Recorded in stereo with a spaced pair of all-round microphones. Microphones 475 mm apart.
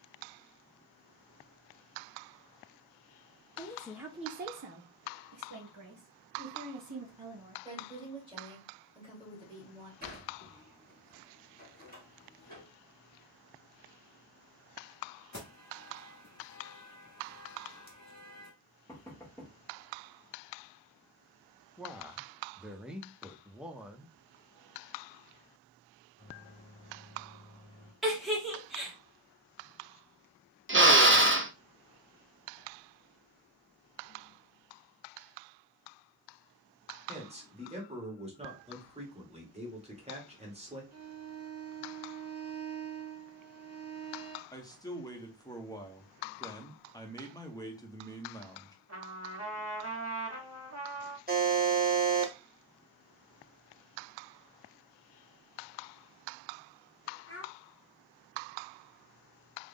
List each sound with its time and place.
3.6 s a woman speaking: 10° left (ahead or behind), 0.6 m; by 7.5 s 45° right (ahead or behind), 1.8 m
7.7 s a woman speaking: 10° right (ahead or behind), 2 m
10.0 s a sliding door: 20° right (ahead or behind), 1.7 m
15.3 s an alarm: 35° left (ahead or behind), 0.8 m
18.9 s knocking: 5° left (ahead or behind), 1.0 m
21.8 s a man speaking: centre (ahead or behind), 0.5 m
26.2 s a microwave: 25° right (ahead or behind), 1.7 m
28.0 s a giggle: centre (ahead or behind), 1.1 m
30.7 s a drill: 25° right (ahead or behind), 0.5 m
37.1 s a man speaking: 15° right (ahead or behind), 1.5 m
40.9 s a violin: 35° right (ahead or behind), 0.6 m
44.5 s a man speaking: 10° left (ahead or behind), 0.8 m
48.9 s a trumpet: 30° right (ahead or behind), 1.4 m
51.3 s a buzzer: 20° right (ahead or behind), 0.9 m
57.3 s a child speaking: 25° left (ahead or behind), 0.7 m